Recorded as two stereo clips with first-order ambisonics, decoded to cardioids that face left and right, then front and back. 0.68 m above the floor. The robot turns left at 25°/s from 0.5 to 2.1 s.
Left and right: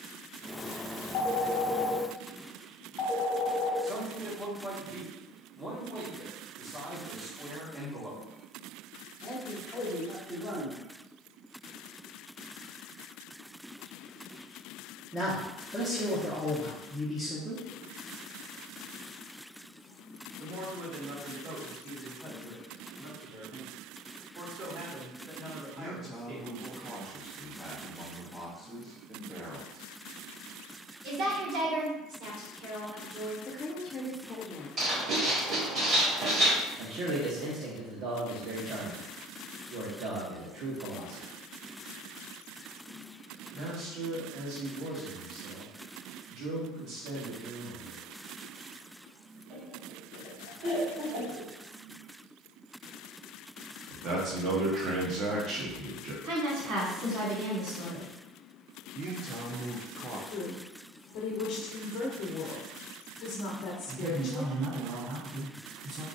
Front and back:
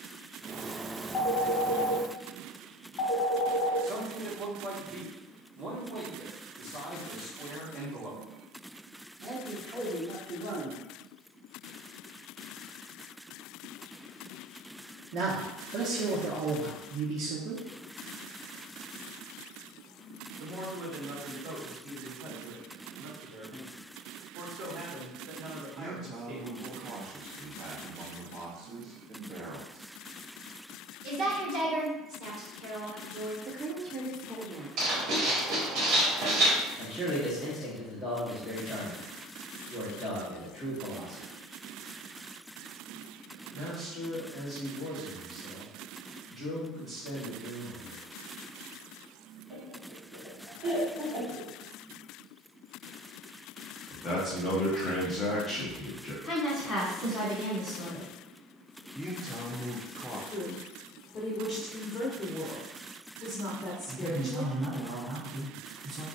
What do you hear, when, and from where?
1.1 s a phone ringing: 60° left, 1.1 m; by 3.9 s 35° left, 1.1 m
3.8 s a man speaking: 155° right, 1.3 m
9.2 s a man speaking: 170° right, 1.4 m
15.1 s a man speaking: 175° right, 0.9 m
20.4 s a man speaking: 135° right, 1.7 m
25.8 s a man speaking: straight behind, 0.9 m
31.0 s a woman speaking: 125° right, 1.8 m
33.5 s a woman speaking: 135° left, 0.9 m
34.8 s writing: 145° right, 1.6 m
36.8 s a man speaking: 80° right, 0.9 m
43.5 s a man speaking: 90° right, 1.5 m
49.5 s laughter: 115° right, 1.9 m
53.9 s a man speaking: 65° right, 0.9 m
56.2 s a woman speaking: 75° right, 2 m
59.0 s a man speaking: 90° right, 0.5 m
60.3 s a woman speaking: 60° left, 0.9 m
63.9 s a man speaking: 120° right, 0.9 m